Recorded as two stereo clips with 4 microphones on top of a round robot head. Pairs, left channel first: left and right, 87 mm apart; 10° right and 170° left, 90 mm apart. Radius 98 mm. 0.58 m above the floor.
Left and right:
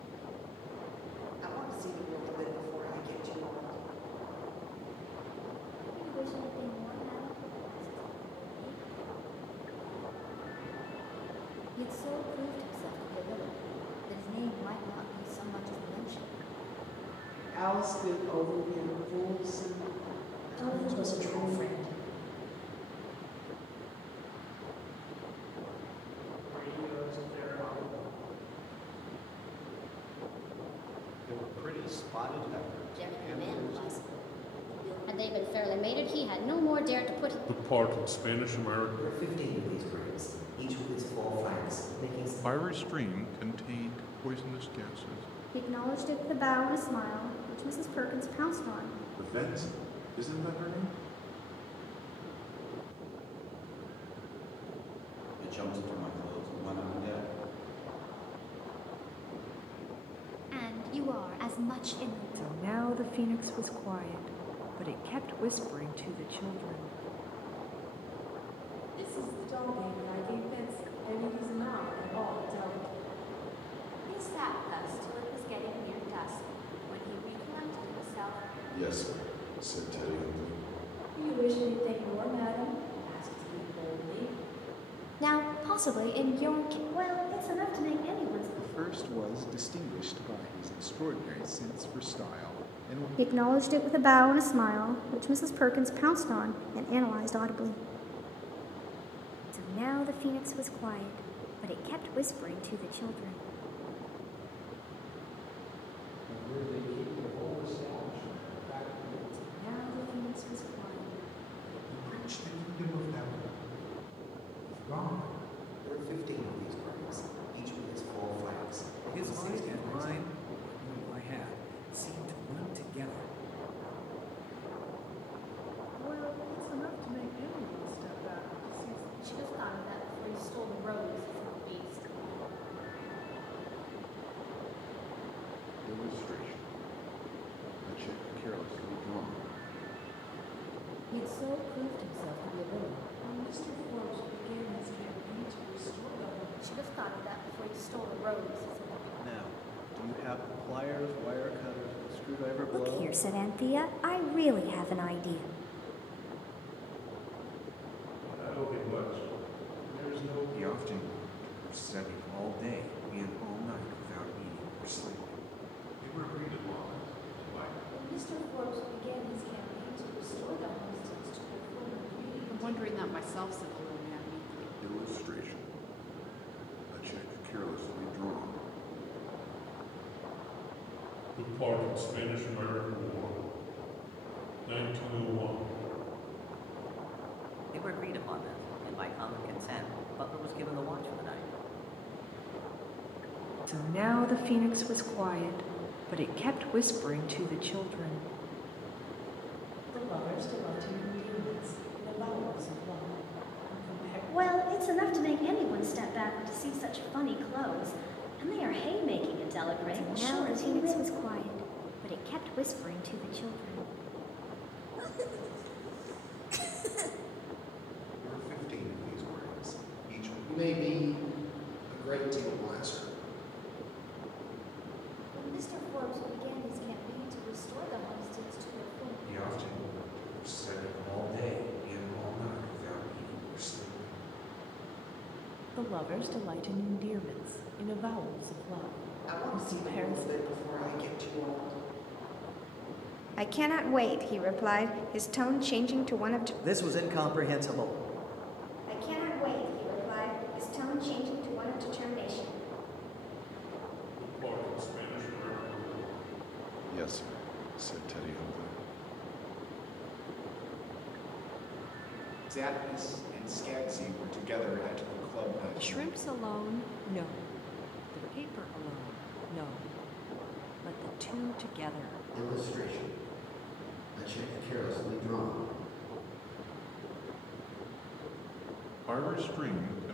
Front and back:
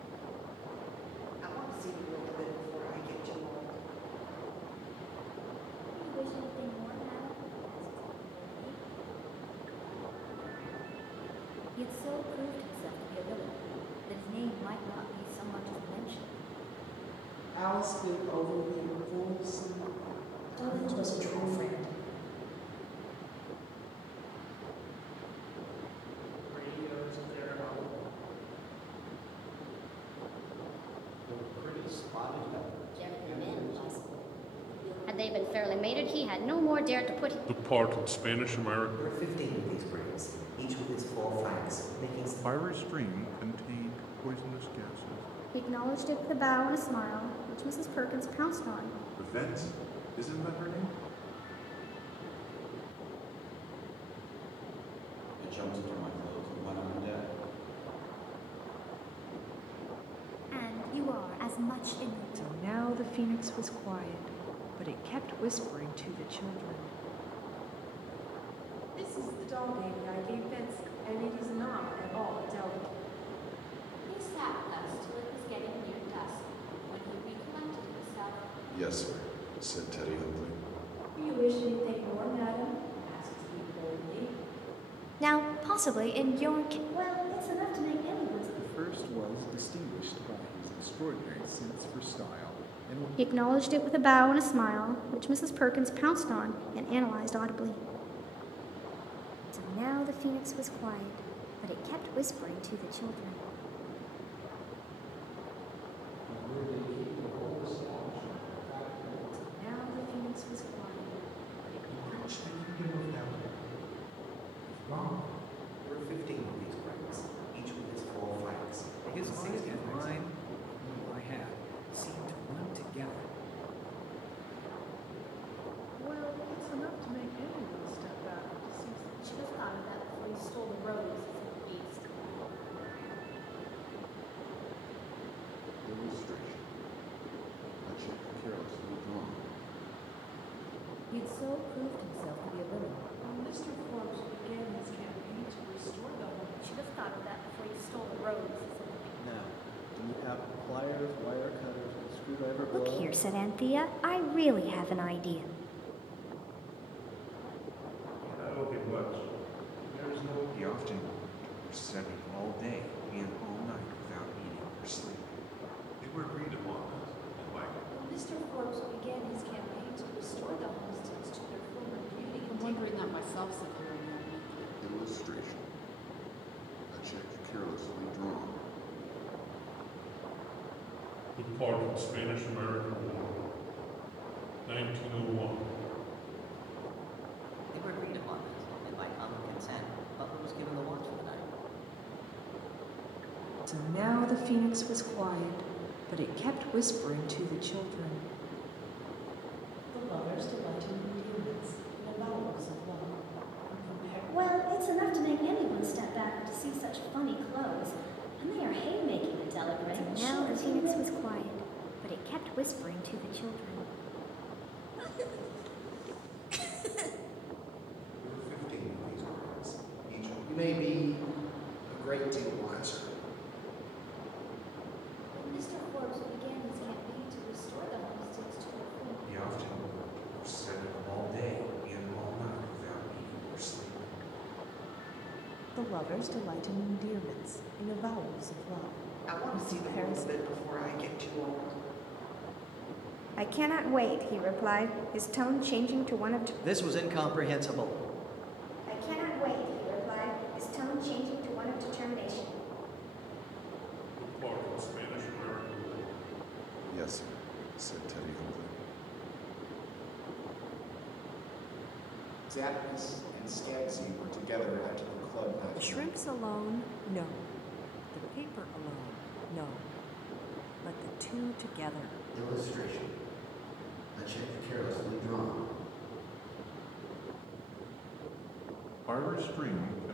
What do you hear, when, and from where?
1.4 s a woman speaking: 120° right, 1.7 m
6.0 s a woman speaking: 120° left, 1.2 m
11.8 s a woman speaking: 115° left, 1.1 m
17.5 s a woman speaking: 15° left, 3.5 m
20.6 s a woman speaking: 40° left, 3.5 m
26.5 s a man speaking: 50° left, 3 m
31.3 s a man speaking: 175° right, 1.8 m
33.0 s a woman speaking: straight behind, 2.5 m
35.1 s a woman speaking: 95° left, 1.0 m
37.5 s a man speaking: 75° left, 0.8 m
39.0 s a man speaking: 50° left, 2.0 m
42.4 s a man speaking: straight behind, 0.6 m
45.5 s a woman speaking: 40° left, 1.0 m
49.2 s a man speaking: 60° right, 1.0 m
55.4 s a man speaking: 140° left, 3.5 m
60.5 s a woman speaking: 20° right, 0.8 m
62.4 s a woman speaking: 130° right, 0.6 m
69.0 s a woman speaking: 90° left, 2.5 m
74.1 s a woman speaking: 150° right, 1.9 m
78.7 s a man speaking: 75° left, 1.9 m
81.2 s a woman speaking: 130° right, 2 m
85.2 s a woman speaking: 80° left, 0.9 m
86.9 s a woman speaking: 165° left, 1.9 m
88.6 s a man speaking: 155° right, 0.9 m
93.2 s a woman speaking: 110° right, 0.6 m
99.5 s a woman speaking: 145° left, 0.6 m
106.3 s a man speaking: 160° left, 2.5 m
109.3 s a woman speaking: 95° left, 2.5 m
111.9 s a man speaking: 135° left, 4 m
115.8 s a man speaking: 120° right, 2.5 m
119.1 s a man speaking: 60° right, 1.0 m
126.0 s a woman speaking: 115° left, 0.7 m
129.2 s a woman speaking: 50° right, 1.2 m
135.9 s a man speaking: 160° left, 0.8 m
141.1 s a woman speaking: 65° right, 0.7 m
143.2 s a woman speaking: 100° left, 3 m
146.6 s a woman speaking: 125° right, 1.2 m
149.2 s a man speaking: straight ahead, 0.8 m
152.7 s a woman speaking: 55° left, 0.6 m
158.2 s a man speaking: 100° left, 3.5 m
160.5 s a man speaking: 75° right, 1.0 m
166.0 s a man speaking: 85° left, 3 m
167.9 s a woman speaking: 80° left, 3 m
172.5 s a woman speaking: 5° left, 1.0 m
174.8 s a man speaking: 35° right, 1.1 m
181.4 s a man speaking: 95° left, 3.5 m
187.7 s a man speaking: 155° right, 1.1 m
193.7 s a woman speaking: 160° right, 1.0 m
199.9 s a woman speaking: 150° left, 3 m
204.3 s a woman speaking: 170° left, 1.9 m
209.9 s a woman speaking: 40° left, 0.9 m
215.0 s a cough: 115° right, 0.7 m
218.2 s a man speaking: 170° left, 2.5 m
220.5 s a man speaking: 55° left, 2.5 m
225.3 s a woman speaking: 145° right, 2 m
229.3 s a man speaking: 110° left, 4 m
235.8 s a woman speaking: 35° right, 0.8 m
239.3 s a woman speaking: 65° left, 1.9 m
243.4 s a woman speaking: 175° left, 0.8 m
246.6 s a man speaking: 110° right, 1.0 m
248.9 s a woman speaking: 115° left, 3 m
254.2 s a man speaking: 50° left, 2 m
256.9 s a man speaking: 160° left, 0.7 m
262.5 s a man speaking: 10° right, 1.6 m
265.7 s a woman speaking: 25° left, 0.6 m
272.4 s a man speaking: 120° left, 4 m
279.1 s a man speaking: 10° left, 1.2 m